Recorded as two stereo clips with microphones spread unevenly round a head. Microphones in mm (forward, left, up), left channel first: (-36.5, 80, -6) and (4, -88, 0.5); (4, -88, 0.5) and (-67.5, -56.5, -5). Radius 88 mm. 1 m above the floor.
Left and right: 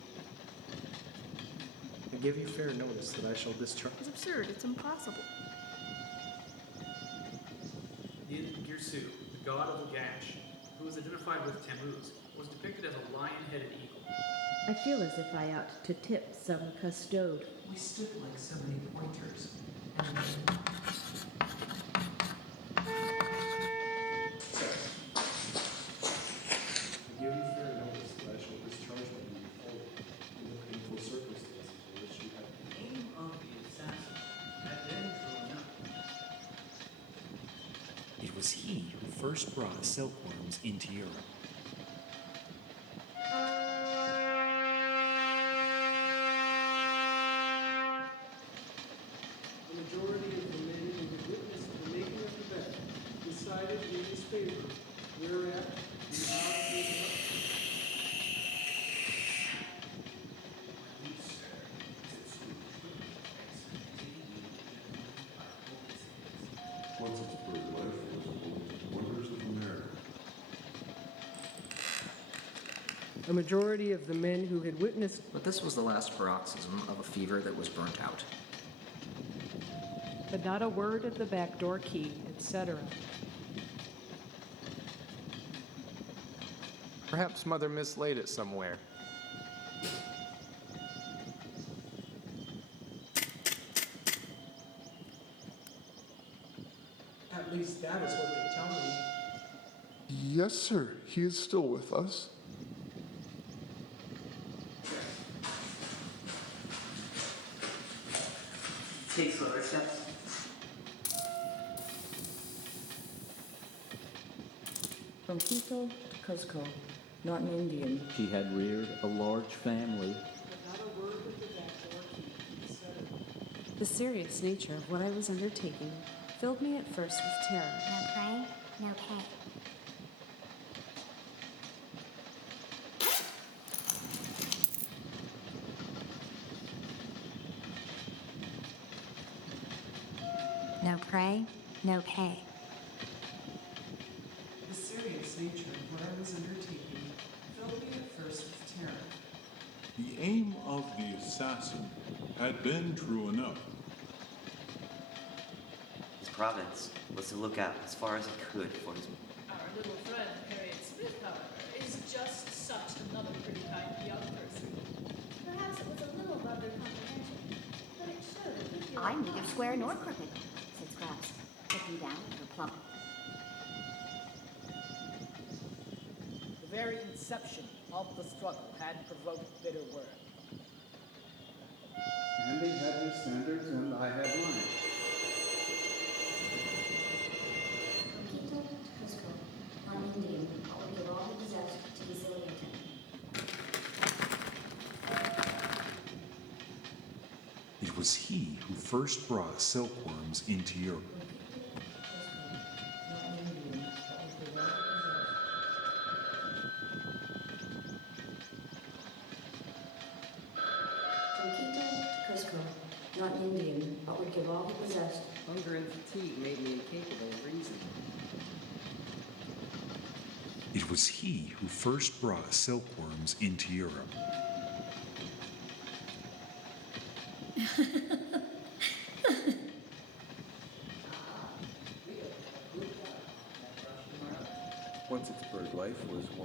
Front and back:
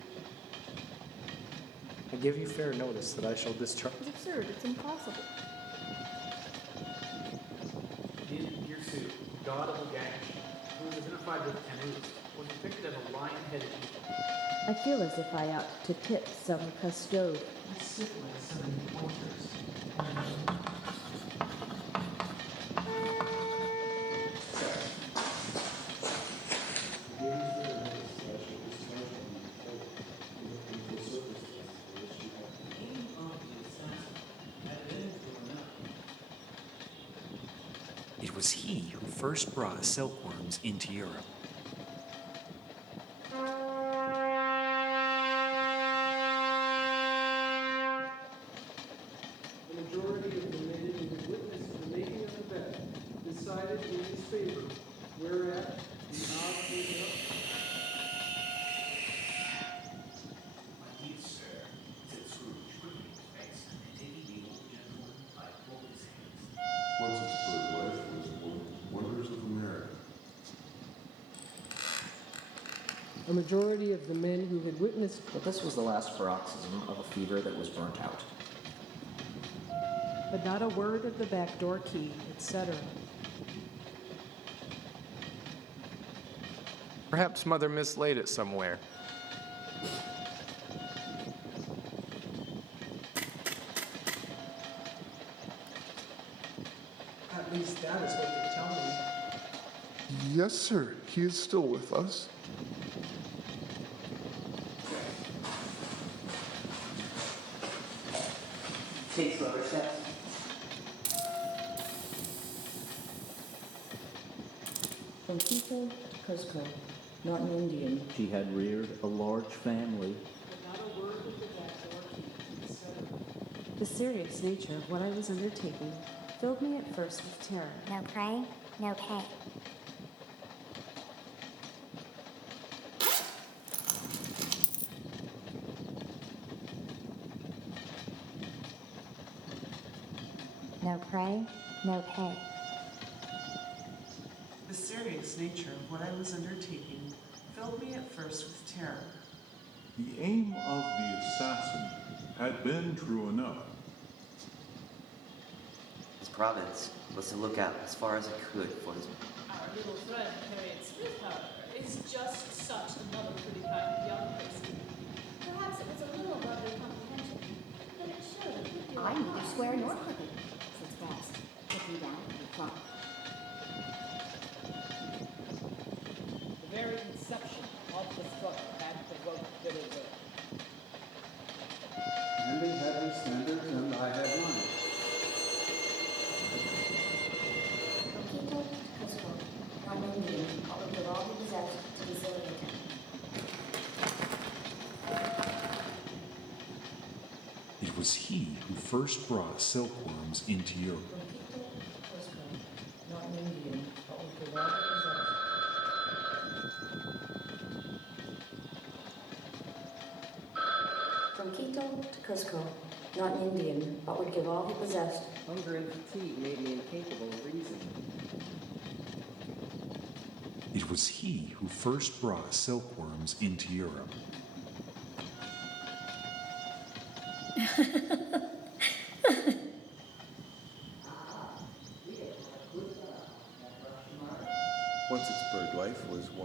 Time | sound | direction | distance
2.1 | a man speaking | 75° right | 1.4 m
4.0 | a woman speaking | 95° left | 0.9 m
8.3 | a man speaking | 75° left | 3 m
14.7 | a woman speaking | 55° right | 0.7 m
17.6 | a woman speaking | 70° left | 8 m
20.0 | writing | 65° left | 0.5 m
22.9 | a flute | 5° left | 0.9 m
24.4 | footsteps | 40° left | 3.5 m
27.1 | a man speaking | 15° left | 9 m
32.5 | a man speaking | 5° left | 5.5 m
38.2 | a man speaking | 115° right | 1.1 m
43.3 | a trumpet | 60° left | 8.5 m
49.7 | a woman speaking | 50° left | 3 m
56.1 | a hiss | 80° left | 5.5 m
60.8 | a man speaking | 135° right | 7.5 m
67.0 | a man speaking | 25° right | 5.5 m
71.3 | a squeak | 30° right | 1.6 m
73.3 | a woman speaking | 25° left | 0.6 m
75.3 | a man speaking | 100° left | 1.2 m
80.3 | a woman speaking | 5° left | 0.7 m
87.1 | a man speaking | 150° right | 0.5 m
89.8 | a snare drum | 55° left | 9.5 m
93.2 | a gunshot | 85° left | 0.5 m
97.3 | a woman speaking | 165° left | 4.5 m
100.1 | a man speaking | 160° left | 0.7 m
104.8 | footsteps | 50° left | 9 m
111.0 | a hiss | 170° left | 1.3 m
115.3 | a woman speaking | 25° left | 1.4 m
118.1 | a man speaking | 45° left | 0.6 m
120.5 | a woman speaking | 20° right | 3 m
123.8 | a woman speaking | 40° left | 0.8 m
127.9 | a woman speaking | 95° right | 1.0 m
133.0 | a zipper | 160° left | 1.6 m
134.6 | a dropped coin | 40° right | 0.6 m
140.8 | a woman speaking | 90° left | 0.5 m
144.7 | a woman speaking | 125° right | 5.5 m
150.0 | a man speaking | 45° left | 1.2 m
156.2 | a man speaking | 170° right | 2 m
159.5 | a woman speaking | 145° left | 3.5 m
165.4 | a woman speaking | 150° left | 4 m
169.0 | a woman speaking | 20° left | 1.5 m
171.7 | a snare drum | 90° left | 2.0 m
176.6 | a man speaking | 30° left | 1.1 m
182.4 | a man speaking | 25° right | 2 m
184.2 | a violin | 20° right | 1.6 m
188.1 | a woman speaking | 95° right | 9 m
193.3 | crumpling | 115° left | 0.9 m
197.8 | a man speaking | 5° right | 1.0 m
201.1 | a woman speaking | 105° right | 4.5 m
204.6 | a phone ringing | 125° right | 8 m
211.4 | a woman speaking | 85° right | 3.5 m
215.5 | a man speaking | 90° left | 1.2 m
220.7 | a man speaking | 130° left | 0.7 m
227.6 | a giggle | 95° right | 1.4 m
231.0 | a man speaking | 50° left | 9.5 m
235.1 | a man speaking | 155° right | 1.5 m